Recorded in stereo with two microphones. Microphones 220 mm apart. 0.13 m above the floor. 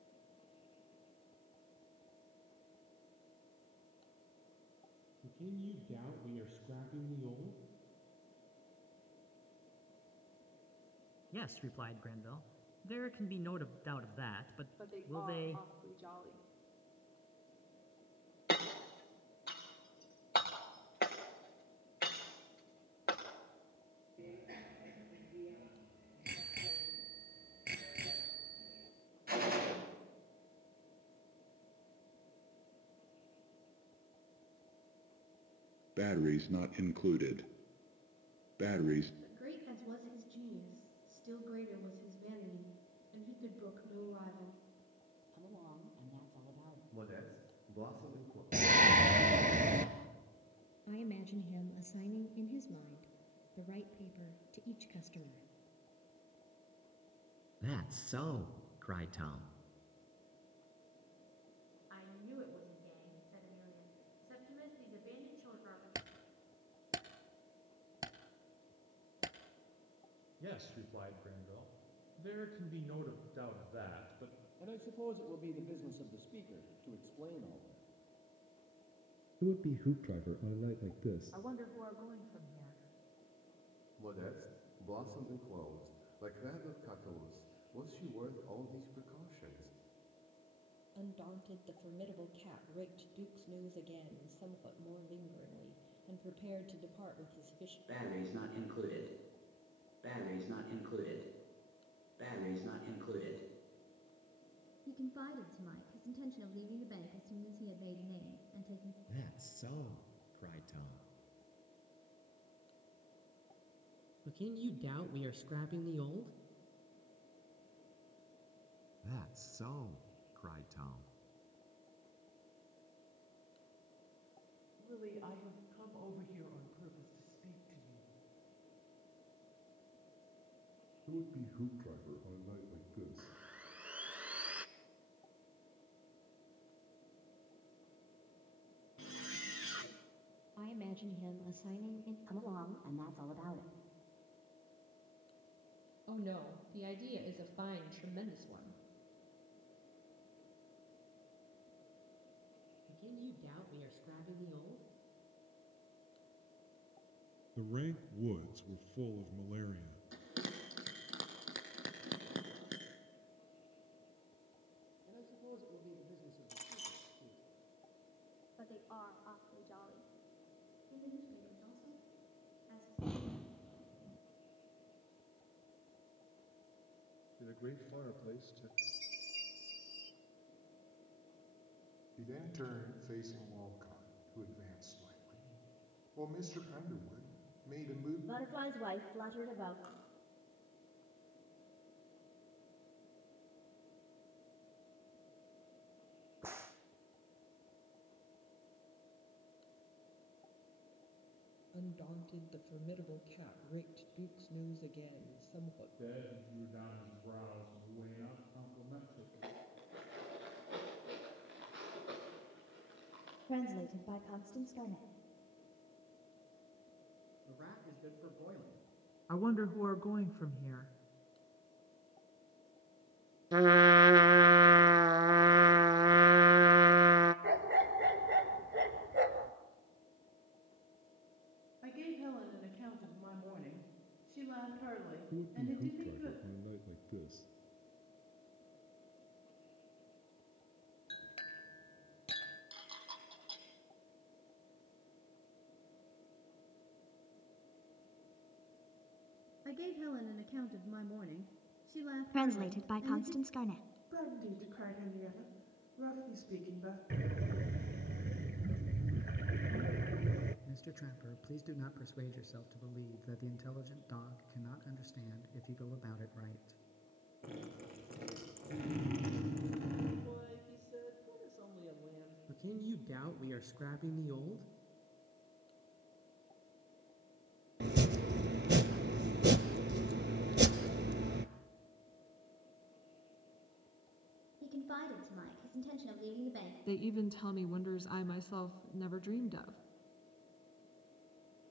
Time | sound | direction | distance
5.2 | a man speaking | 30° right (ahead or behind) | 3.5 m
11.3 | a man speaking | 10° left (ahead or behind) | 1.2 m
14.8 | a woman speaking | 5° right (ahead or behind) | 4.5 m
18.5 | hammering | 50° left (ahead or behind) | 5 m
24.2 | a bicycle bell | 50° right (ahead or behind) | 2 m
29.3 | a gunshot | 45° right (ahead or behind) | 6.5 m
36.0 | breathing | 65° right (ahead or behind) | 0.9 m
39.2 | a woman speaking | 60° right (ahead or behind) | 6.5 m
45.3 | a woman speaking | 35° right (ahead or behind) | 4.5 m
46.9 | a man speaking | 50° right (ahead or behind) | 8.5 m
48.5 | a shout | 40° right (ahead or behind) | 2 m
50.9 | a woman speaking | 30° left (ahead or behind) | 2.5 m
57.6 | a man speaking | 5° right (ahead or behind) | 2.0 m
61.9 | a woman speaking | 80° right | 7.5 m
66.0 | a clunk | 15° right (ahead or behind) | 1.2 m
70.4 | a man speaking | 55° right (ahead or behind) | 4.5 m
74.6 | a man speaking | 10° right (ahead or behind) | 4.5 m
79.4 | a man speaking | 40° right (ahead or behind) | 1.5 m
81.3 | a woman speaking | 15° right (ahead or behind) | 6.5 m
84.0 | a man speaking | 25° right (ahead or behind) | 6 m
91.0 | a woman speaking | 25° right (ahead or behind) | 3.5 m
97.9 | breathing | 60° right (ahead or behind) | 8.5 m
104.9 | a woman speaking | 15° right (ahead or behind) | 2 m
109.1 | a man speaking | 40° left (ahead or behind) | 2.5 m
114.2 | a man speaking | 25° right (ahead or behind) | 1.8 m
119.0 | a man speaking | 15° right (ahead or behind) | 1.1 m
124.8 | a woman speaking | 40° right (ahead or behind) | 8 m
131.1 | a man speaking | 45° right (ahead or behind) | 6.5 m
133.2 | sawing | 5° right (ahead or behind) | 0.9 m
139.0 | a zipper | 75° left (ahead or behind) | 2 m
140.6 | a woman speaking | 10° right (ahead or behind) | 3.5 m
142.3 | a woman speaking | 10° right (ahead or behind) | 5 m
146.1 | a woman speaking | 40° right (ahead or behind) | 4 m
152.9 | a man speaking | 70° right (ahead or behind) | 4.5 m
157.6 | a man speaking | 35° right (ahead or behind) | 1.2 m
160.1 | a bell | 70° right (ahead or behind) | 3.5 m
165.1 | a man speaking | 40° right (ahead or behind) | 4 m
166.5 | a clink | 30° left (ahead or behind) | 4.5 m
168.6 | a woman speaking | 10° left (ahead or behind) | 5 m
170.9 | a woman speaking | 70° right (ahead or behind) | 8 m
173.0 | an explosion | 5° left (ahead or behind) | 1.0 m
177.4 | a man speaking | 55° left (ahead or behind) | 4 m
178.8 | a chime | 80° right | 0.6 m
182.2 | a man speaking | 20° right (ahead or behind) | 6.5 m
188.3 | a woman speaking | 10° right (ahead or behind) | 3.5 m
189.8 | tapping | 80° right | 9.5 m
196.4 | a crack | 10° right (ahead or behind) | 1.4 m
201.7 | a woman speaking | 25° left (ahead or behind) | 3 m
206.0 | a man speaking | 50° right (ahead or behind) | 5.5 m
209.3 | dishes clattering | 60° right (ahead or behind) | 10 m
213.5 | a woman speaking | 25° left (ahead or behind) | 3.5 m
217.5 | a man speaking | 80° right | 5.5 m
219.3 | a woman speaking | 15° left (ahead or behind) | 1.2 m
223.5 | a trumpet | 20° right (ahead or behind) | 0.7 m
227.4 | a dog barking | 55° right (ahead or behind) | 1.2 m
231.8 | a woman speaking | 45° right (ahead or behind) | 9.5 m
235.3 | a man speaking | 40° right (ahead or behind) | 1.5 m
241.1 | a clink | 25° left (ahead or behind) | 1.5 m
242.7 | dishes clattering | 25° right (ahead or behind) | 3 m
249.7 | a woman speaking | 15° right (ahead or behind) | 1.6 m
252.3 | a woman speaking | 5° left (ahead or behind) | 1.1 m
254.1 | a woman speaking | 80° right | 6.5 m
257.1 | breathing | 50° right (ahead or behind) | 0.7 m
260.6 | a man speaking | 15° left (ahead or behind) | 2 m
267.4 | dripping | 45° right (ahead or behind) | 8.5 m
270.2 | a woman speaking | 30° right (ahead or behind) | 6 m
272.5 | a man speaking | 15° right (ahead or behind) | 2.0 m
277.8 | chopping | 55° right (ahead or behind) | 1.0 m
284.6 | a woman speaking | 55° right (ahead or behind) | 5.5 m
286.9 | a woman speaking | 25° left (ahead or behind) | 1.1 m